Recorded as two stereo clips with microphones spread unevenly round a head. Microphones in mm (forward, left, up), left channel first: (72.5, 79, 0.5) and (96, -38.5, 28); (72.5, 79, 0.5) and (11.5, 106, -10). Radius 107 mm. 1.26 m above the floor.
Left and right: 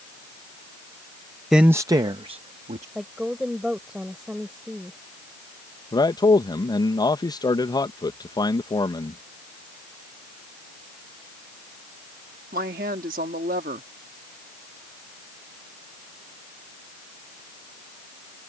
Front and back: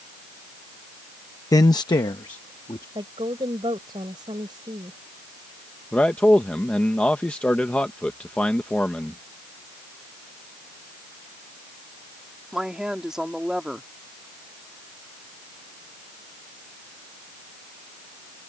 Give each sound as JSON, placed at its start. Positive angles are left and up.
{"t": 1.5, "sound": "a man speaking", "azimuth_deg": 10}
{"t": 3.0, "sound": "a woman speaking", "azimuth_deg": -165}
{"t": 5.9, "sound": "a man speaking", "azimuth_deg": 50}
{"t": 12.5, "sound": "a woman speaking", "azimuth_deg": -115}